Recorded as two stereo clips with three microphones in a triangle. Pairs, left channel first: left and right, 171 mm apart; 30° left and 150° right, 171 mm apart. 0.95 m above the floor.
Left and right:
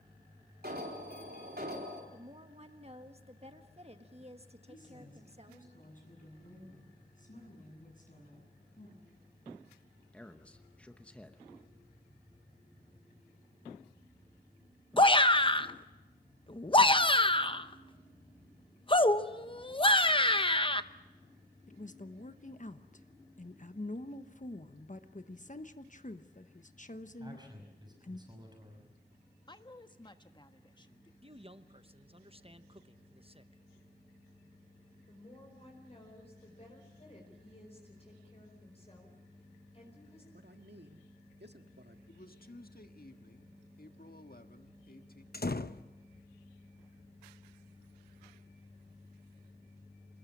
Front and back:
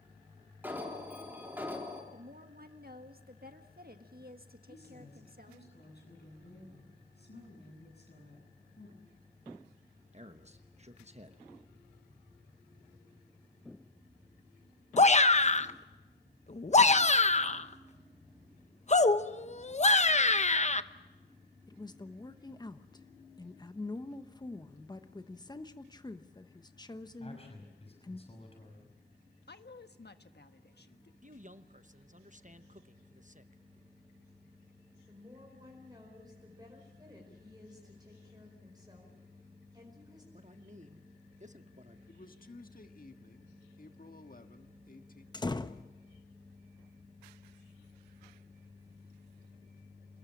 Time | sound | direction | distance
0.6 | an alarm | 70° right | 4 m
2.1 | a woman speaking | 140° right | 1.7 m
4.7 | a woman speaking | 50° left | 9 m
10.1 | a man speaking | 170° left | 1.0 m
15.0 | a shout | 45° left | 0.9 m
21.7 | a woman speaking | 85° left | 1.0 m
27.2 | a man speaking | 25° right | 6 m
29.5 | a woman speaking | 30° left | 1.2 m
31.2 | a man speaking | 135° right | 1.0 m
35.1 | a woman speaking | 145° left | 5 m
40.3 | a man speaking | 100° right | 1.6 m
42.1 | a man speaking | 60° left | 1.5 m
45.3 | a door slam | 90° left | 0.8 m